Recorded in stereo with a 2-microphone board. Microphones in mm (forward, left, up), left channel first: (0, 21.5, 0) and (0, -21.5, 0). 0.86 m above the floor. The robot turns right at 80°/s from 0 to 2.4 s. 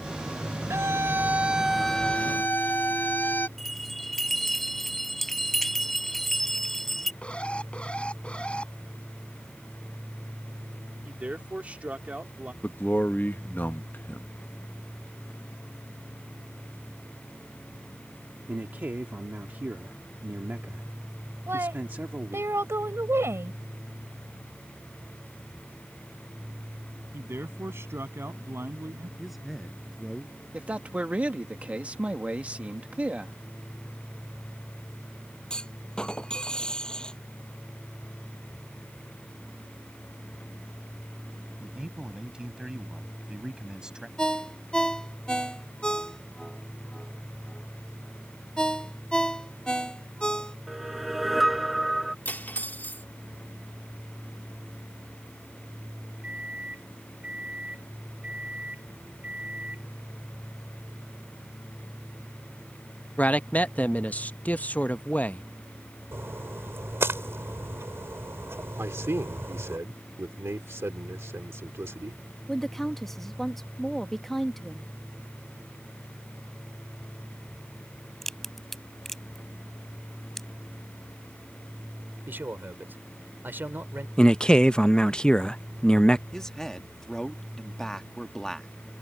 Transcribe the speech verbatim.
He therefore struck out blind. The glory numbed him. In a cave on Mount Hira, near Mecca, what? He spent several weeks. They're all going away. He therefore struck out blindly at his head, wrote, "If that were really the case, my way seemed clear." In April of eighteen thirty-one, they recommenced travel. Braddock met them in a stiff sort of way. "I see," he said, with naif suddenness and simplicity. "Would the Countesses once more be kind to him?" "Be sure, Herbert. I shall not rent..." In a cave on Mount Hira, near Mecca. His head, throat, and back were black.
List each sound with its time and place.
0.7 s a scream: 85° right; by 3.5 s 50° left
3.6 s a bell: 5° left (ahead or behind)
7.2 s an alarm: 25° left (ahead or behind)
11.1 s a man speaking: 30° right (ahead or behind)
12.6 s a man speaking: 45° left (ahead or behind)
18.5 s a man speaking: 45° right (ahead or behind)
21.5 s a woman speaking: 70° right (ahead or behind)
27.1 s a man speaking: 65° right (ahead or behind)
29.2 s a man speaking: 5° right (ahead or behind)
30.5 s a man speaking: 30° right (ahead or behind)
35.5 s a clunk: 20° left (ahead or behind)
41.6 s a man speaking: 15° right (ahead or behind)
44.2 s a ringtone: 20° left (ahead or behind)
50.7 s a whoosh: 5° right (ahead or behind)
52.2 s cutlery clinking: 45° left (ahead or behind)
56.2 s a microwave: 30° right (ahead or behind)
63.2 s a man speaking: 35° left (ahead or behind)
66.1 s a splash: 65° right (ahead or behind)
68.8 s a man speaking: 80° right
72.5 s a woman speaking: 5° left (ahead or behind)
78.2 s a crack: 5° left (ahead or behind)
82.3 s a man speaking: 50° right (ahead or behind)
84.2 s a man speaking: 20° left (ahead or behind)
86.3 s a man speaking: 10° left (ahead or behind)